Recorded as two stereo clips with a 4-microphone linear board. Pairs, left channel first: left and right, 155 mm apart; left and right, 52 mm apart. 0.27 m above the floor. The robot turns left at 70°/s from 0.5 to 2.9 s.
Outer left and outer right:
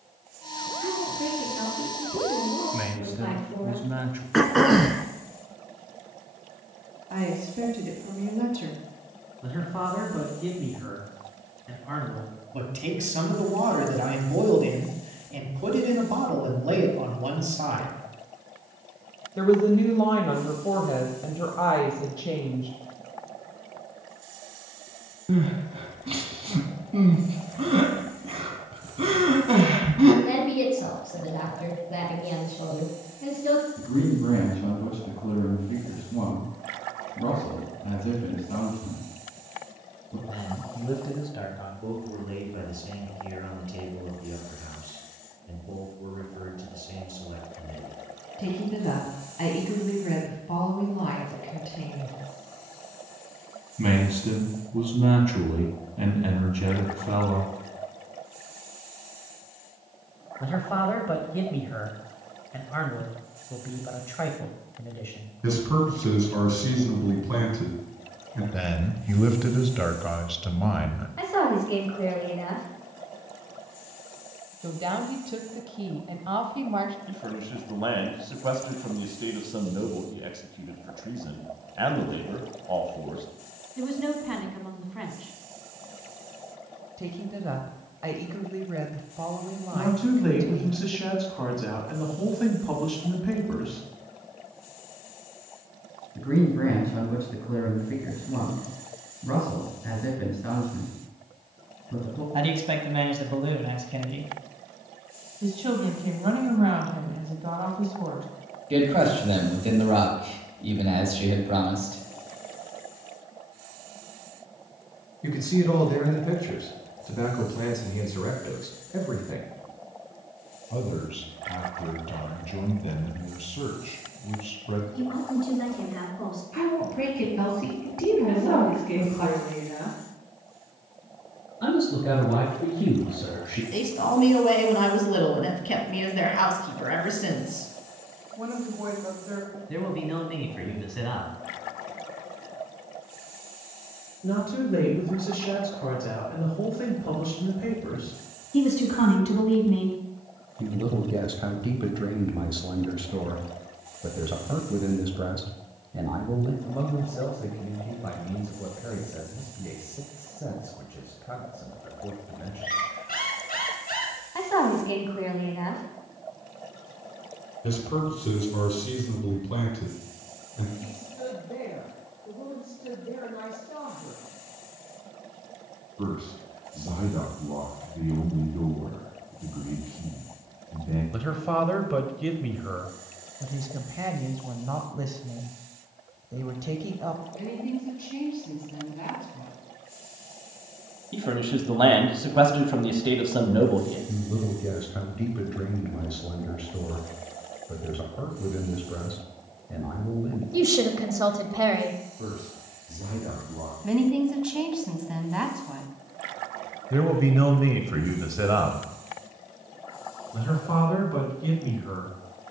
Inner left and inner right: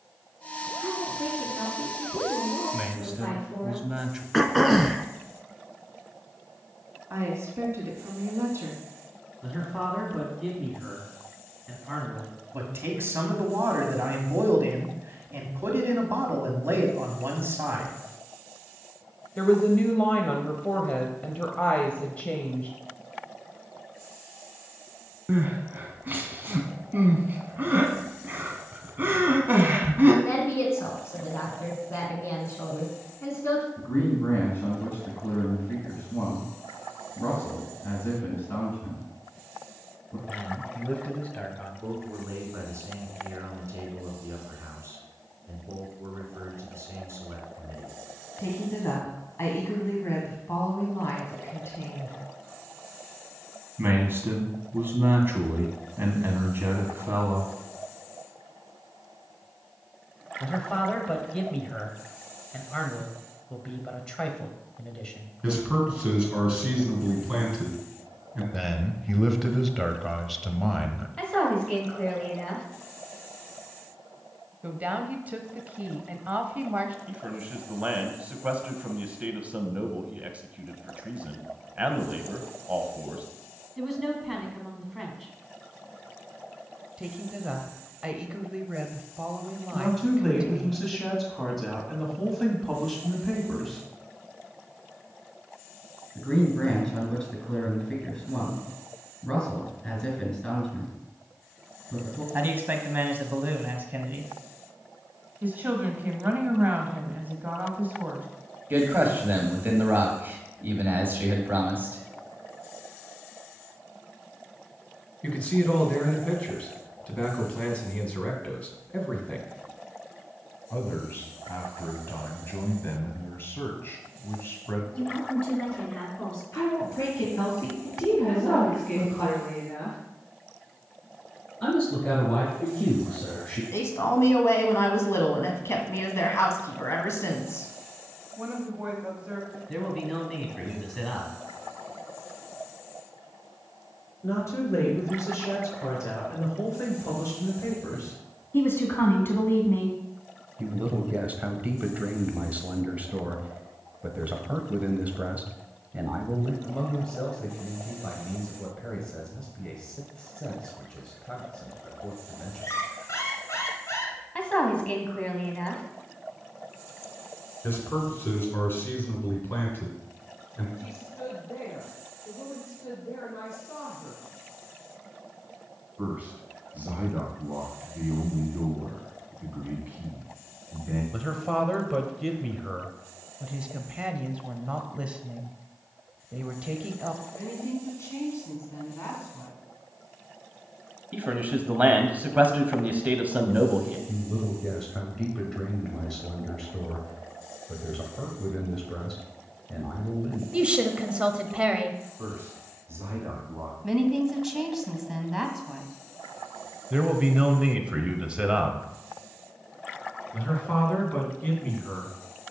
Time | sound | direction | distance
0.8 | a woman speaking | 70° right | 5 m
2.7 | a man speaking | 5° right (ahead or behind) | 1.3 m
4.3 | throat clearing | centre (ahead or behind) | 0.9 m
7.1 | a woman speaking | 50° right (ahead or behind) | 2.5 m
9.4 | a man speaking | centre (ahead or behind) | 1.9 m
12.5 | a man speaking | 50° right (ahead or behind) | 2.0 m
19.4 | a woman speaking | 25° left (ahead or behind) | 1.0 m
25.3 | crying | 40° right (ahead or behind) | 1.3 m
30.2 | a woman speaking | 55° left (ahead or behind) | 3 m
33.8 | a man speaking | 40° left (ahead or behind) | 2.5 m
40.3 | a man speaking | 25° left (ahead or behind) | 1.5 m
41.8 | a man speaking | 60° right (ahead or behind) | 3 m
48.4 | a woman speaking | 55° left (ahead or behind) | 1.9 m
53.8 | a man speaking | 45° right (ahead or behind) | 1.7 m
60.4 | a man speaking | 15° left (ahead or behind) | 1.4 m
65.4 | a man speaking | 20° right (ahead or behind) | 3.5 m
68.5 | a man speaking | centre (ahead or behind) | 1.0 m
71.2 | a woman speaking | 20° left (ahead or behind) | 1.7 m
74.6 | a woman speaking | 35° right (ahead or behind) | 1.1 m
77.1 | a man speaking | 30° right (ahead or behind) | 1.2 m
83.8 | a woman speaking | centre (ahead or behind) | 2.5 m
87.0 | a woman speaking | 20° right (ahead or behind) | 0.9 m
89.7 | a woman speaking | centre (ahead or behind) | 2.0 m
96.2 | a man speaking | 20° left (ahead or behind) | 4 m
102.3 | a man speaking | 35° right (ahead or behind) | 1.4 m
105.4 | a woman speaking | 35° right (ahead or behind) | 1.6 m
108.7 | a man speaking | 40° right (ahead or behind) | 1.9 m
115.2 | a man speaking | 25° left (ahead or behind) | 2 m
120.7 | a man speaking | 45° left (ahead or behind) | 1.6 m
124.9 | a woman speaking | 25° left (ahead or behind) | 3.5 m
126.5 | a woman speaking | 70° left (ahead or behind) | 4.5 m
128.3 | a woman speaking | 35° left (ahead or behind) | 3.5 m
131.6 | a man speaking | 25° left (ahead or behind) | 4 m
133.7 | a man speaking | 60° left (ahead or behind) | 1.7 m
138.4 | a woman speaking | 20° right (ahead or behind) | 1.8 m
139.7 | a man speaking | 5° left (ahead or behind) | 1.9 m
144.2 | a woman speaking | 65° left (ahead or behind) | 4 m
148.5 | a woman speaking | 45° left (ahead or behind) | 2 m
150.6 | a man speaking | 30° right (ahead or behind) | 1.2 m
156.7 | a man speaking | 15° left (ahead or behind) | 1.6 m
162.6 | a squeak | 70° left (ahead or behind) | 1.8 m
164.3 | a woman speaking | 25° left (ahead or behind) | 1.5 m
167.6 | a man speaking | 45° left (ahead or behind) | 2.5 m
170.8 | a woman speaking | 70° left (ahead or behind) | 3.5 m
176.0 | a man speaking | 35° right (ahead or behind) | 2.5 m
181.1 | a man speaking | centre (ahead or behind) | 0.9 m
183.4 | a woman speaking | 25° right (ahead or behind) | 0.9 m
187.3 | a woman speaking | 60° left (ahead or behind) | 3 m
191.1 | a man speaking | 30° right (ahead or behind) | 1.3 m
194.1 | a man speaking | 5° left (ahead or behind) | 1.4 m
200.5 | a woman speaking | 25° right (ahead or behind) | 0.9 m
202.2 | a man speaking | 55° right (ahead or behind) | 2.5 m
203.8 | a woman speaking | 5° right (ahead or behind) | 1.5 m
206.9 | a man speaking | 20° right (ahead or behind) | 0.9 m
210.3 | a man speaking | 25° left (ahead or behind) | 2.5 m